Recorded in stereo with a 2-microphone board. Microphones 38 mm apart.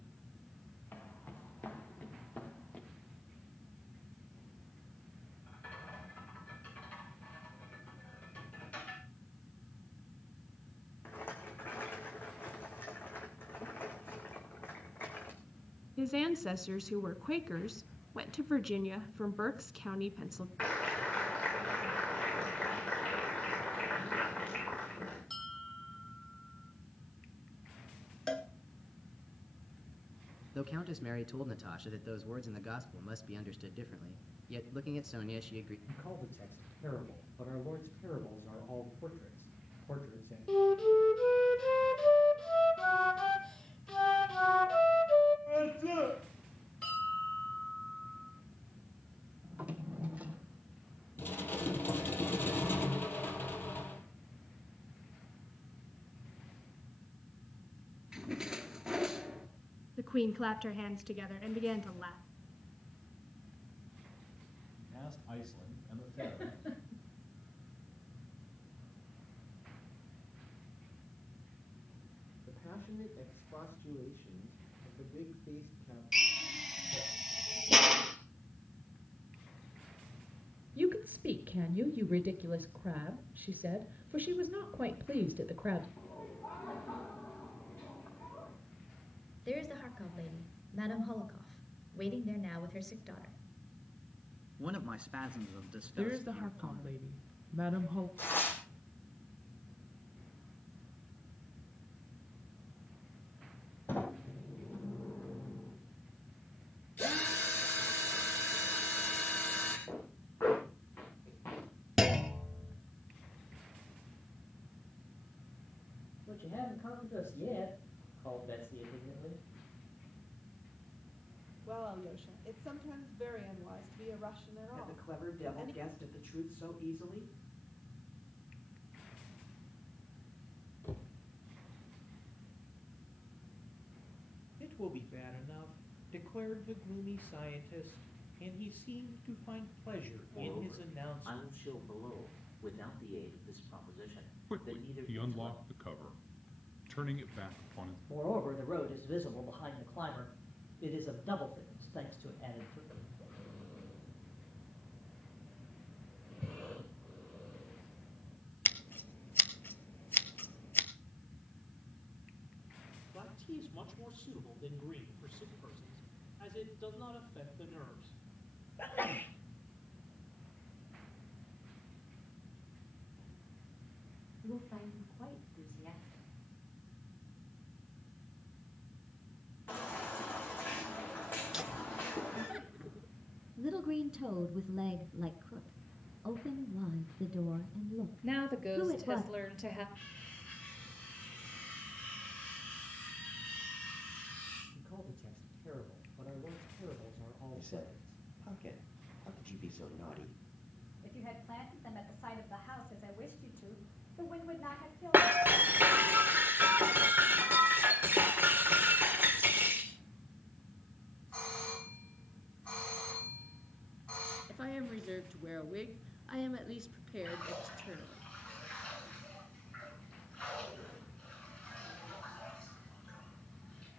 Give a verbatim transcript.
His ancestors, who were Quakers, went to Virginia from Berks County, Pennsylvania. Though Countess Mary told Natasha that those words in the gospel must be understood differently, yet looking at Sonia, she agreed. We call the text parable, but our Lord's parables are all portraits. Portraits and... The Queen clapped her hands together and began to laugh. Past Iceland and the Faroes. The passionate expostulations of the big-faced Count. You can speak, can you, you ridiculous crab, she said, for she was not quite pleased at the crab. There is the Harkov lady, Madame Holocaust, waiting there now with her sick daughter. One of my spasms of disgust. There is the Harkov lady, Madame Holocaust. But you haven't conquered us yet, called Betsy indignantly. Well, Alyosha, it's sometimes very unwise to be a Russian at all. Had the clever devil and guessed at the truth so easily? It will be bad enough, declared the gloomy scientist, and he seemed to find pleasure Moreover, in his announcement. I will show below, without the aid of this proposition, quickly that neither he unlocked the cover, turning it back upon his... Moreover, the road is visible behind the climber. It is of double thickness, thanks to an added footnote. Black tea is much more suitable than green for sick persons, as it does not affect the nerves. You will find him quite enthusiastic. Little green toad with leg like crook opened wide the door and looked. Now the ghost has learned to have... We call the text parable, but our Lord's parables are all portraits. Pumpkin, how could you be so naughty? If you had planted them at the side of the house as I wished you to, the wind would not have killed them. If I am reserved to wear a wig, I am at least prepared externally.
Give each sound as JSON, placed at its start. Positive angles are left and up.
{"t": 0.9, "sound": "footsteps", "side_deg": 55, "distance_m": 3.0}
{"t": 5.5, "sound": "a rattle", "side_deg": 45, "distance_m": 7.5}
{"t": 11.1, "sound": "a rattle", "side_deg": 60, "distance_m": 3.0}
{"t": 16.0, "sound": "a woman speaking", "side_deg": -5, "distance_m": 1.1}
{"t": 20.6, "sound": "a clap", "side_deg": 30, "distance_m": 9.0}
{"t": 25.3, "sound": "a bell", "side_deg": 10, "distance_m": 2.0}
{"t": 28.3, "sound": "a cowbell", "side_deg": 20, "distance_m": 1.4}
{"t": 30.5, "sound": "a man speaking", "side_deg": -10, "distance_m": 1.0}
{"t": 35.9, "sound": "a man speaking", "side_deg": 70, "distance_m": 6.0}
{"t": 40.5, "sound": "a flute", "side_deg": 15, "distance_m": 1.2}
{"t": 45.5, "sound": "a scream", "side_deg": 45, "distance_m": 5.5}
{"t": 46.8, "sound": "a bell", "side_deg": 30, "distance_m": 7.5}
{"t": 49.4, "sound": "a drawer", "side_deg": -35, "distance_m": 1.7}
{"t": 51.2, "sound": "dishes clattering", "side_deg": 60, "distance_m": 2.5}
{"t": 58.1, "sound": "a splash", "side_deg": -15, "distance_m": 1.3}
{"t": 60.0, "sound": "a woman speaking", "side_deg": -10, "distance_m": 1.3}
{"t": 64.8, "sound": "a man speaking", "side_deg": 15, "distance_m": 6.5}
{"t": 66.2, "sound": "a giggle", "side_deg": 40, "distance_m": 9.0}
{"t": 72.5, "sound": "a man speaking", "side_deg": 75, "distance_m": 4.5}
{"t": 76.1, "sound": "a drill", "side_deg": -5, "distance_m": 1.6}
{"t": 80.8, "sound": "a woman speaking", "side_deg": -50, "distance_m": 1.6}
{"t": 86.0, "sound": "laughter", "side_deg": 80, "distance_m": 9.0}
{"t": 89.5, "sound": "a woman speaking", "side_deg": 5, "distance_m": 2.5}
{"t": 94.6, "sound": "a man speaking", "side_deg": -30, "distance_m": 1.3}
{"t": 96.0, "sound": "a woman speaking", "side_deg": -30, "distance_m": 1.3}
{"t": 98.2, "sound": "tearing paper", "side_deg": 60, "distance_m": 3.5}
{"t": 103.9, "sound": "a sliding door", "side_deg": 65, "distance_m": 5.0}
{"t": 107.0, "sound": "a drill", "side_deg": 50, "distance_m": 4.0}
{"t": 109.9, "sound": "a zipper", "side_deg": 80, "distance_m": 8.5}
{"t": 112.0, "sound": "a clunk", "side_deg": -10, "distance_m": 1.6}
{"t": 116.3, "sound": "a man speaking", "side_deg": 70, "distance_m": 4.0}
{"t": 121.7, "sound": "a woman speaking", "side_deg": -10, "distance_m": 3.0}
{"t": 124.7, "sound": "a man speaking", "side_deg": 65, "distance_m": 8.0}
{"t": 130.8, "sound": "a cupboard door", "side_deg": 70, "distance_m": 2.5}
{"t": 134.6, "sound": "a man speaking", "side_deg": 50, "distance_m": 3.0}
{"t": 140.3, "sound": "a man speaking", "side_deg": 60, "distance_m": 6.0}
{"t": 144.5, "sound": "a man speaking", "side_deg": 5, "distance_m": 1.4}
{"t": 148.1, "sound": "a man speaking", "side_deg": 55, "distance_m": 4.0}
{"t": 152.9, "sound": "breathing", "side_deg": 20, "distance_m": 7.0}
{"t": 158.7, "sound": "scissors", "side_deg": 60, "distance_m": 0.8}
{"t": 163.1, "sound": "a man speaking", "side_deg": 35, "distance_m": 5.0}
{"t": 168.8, "sound": "a sneeze", "side_deg": 60, "distance_m": 2.0}
{"t": 174.4, "sound": "a woman speaking", "side_deg": 40, "distance_m": 10.0}
{"t": 179.7, "sound": "a baby crying", "side_deg": 55, "distance_m": 5.5}
{"t": 181.5, "sound": "laughter", "side_deg": -15, "distance_m": 1.6}
{"t": 183.6, "sound": "a woman speaking", "side_deg": -20, "distance_m": 1.4}
{"t": 188.2, "sound": "a woman speaking", "side_deg": -5, "distance_m": 3.0}
{"t": 189.9, "sound": "cutlery clinking", "side_deg": 40, "distance_m": 8.0}
{"t": 194.7, "sound": "a man speaking", "side_deg": 30, "distance_m": 3.5}
{"t": 197.6, "sound": "a man speaking", "side_deg": 30, "distance_m": 4.0}
{"t": 201.0, "sound": "a woman speaking", "side_deg": 65, "distance_m": 6.0}
{"t": 205.1, "sound": "breaking glass", "side_deg": -55, "distance_m": 3.0}
{"t": 211.3, "sound": "a doorbell", "side_deg": 35, "distance_m": 9.0}
{"t": 214.5, "sound": "a woman speaking", "side_deg": -15, "distance_m": 1.5}
{"t": 217.2, "sound": "a splash", "side_deg": 30, "distance_m": 9.0}